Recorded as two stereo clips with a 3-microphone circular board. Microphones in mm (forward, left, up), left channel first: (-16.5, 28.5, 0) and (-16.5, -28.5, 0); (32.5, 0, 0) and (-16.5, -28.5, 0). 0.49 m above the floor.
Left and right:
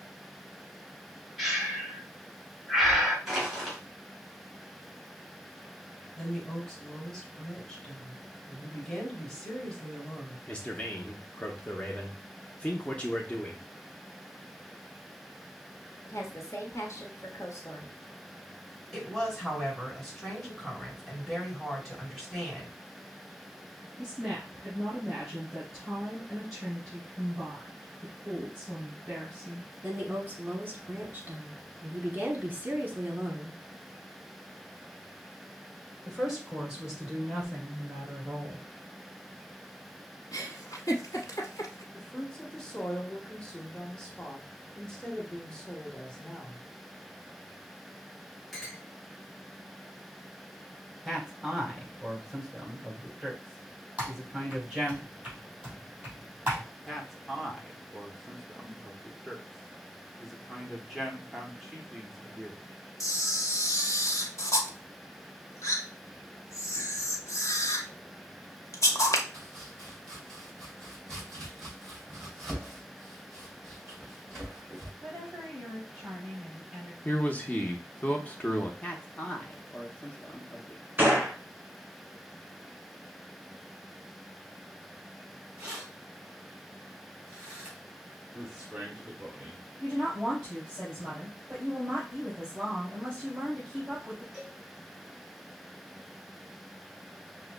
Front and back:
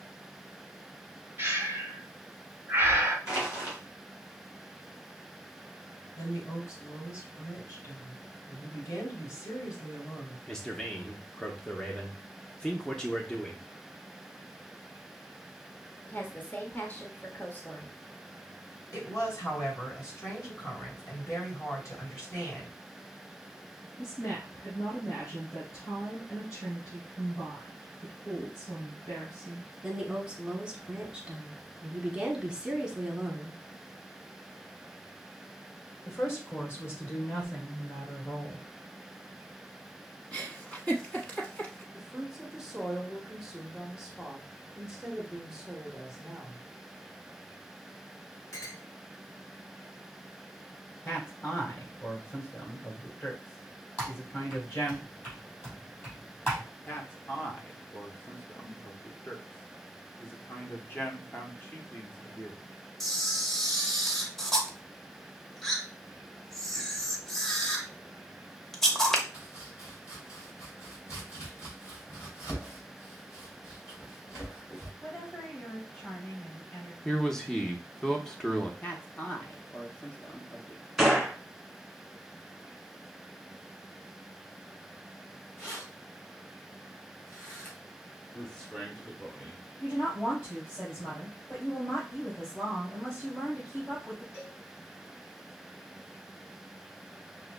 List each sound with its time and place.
1.4 s breathing: 175° left, 1.6 m
3.3 s crushing: 10° right, 3 m
6.2 s a woman speaking: 10° left, 2.0 m
10.5 s a man speaking: 85° left, 0.7 m
16.1 s a woman speaking: 80° left, 1.0 m
18.9 s a woman speaking: straight ahead, 2.5 m
24.0 s a woman speaking: 10° right, 3 m
29.8 s a woman speaking: 85° right, 1.0 m
36.0 s a woman speaking: 15° right, 2.5 m
40.3 s a giggle: 100° left, 0.9 m
41.9 s a woman speaking: 145° left, 1.1 m
48.5 s a clink: 5° left, 1.2 m
51.0 s a man speaking: 10° right, 2.5 m
54.0 s typing on a keyboard: 25° right, 3 m
56.9 s a man speaking: straight ahead, 1.0 m
63.0 s a camera shutter: 115° left, 0.8 m
69.3 s chopping: 10° right, 3 m
75.0 s a woman speaking: 25° right, 3 m
77.0 s a man speaking: 100° left, 0.7 m
78.8 s a man speaking: 55° left, 0.9 m
81.0 s a gunshot: 60° right, 1.5 m
85.6 s keys jangling: 25° right, 2 m
88.3 s a man speaking: 35° right, 0.9 m
89.8 s a woman speaking: 20° right, 2.5 m
94.3 s a cowbell: 20° right, 2.5 m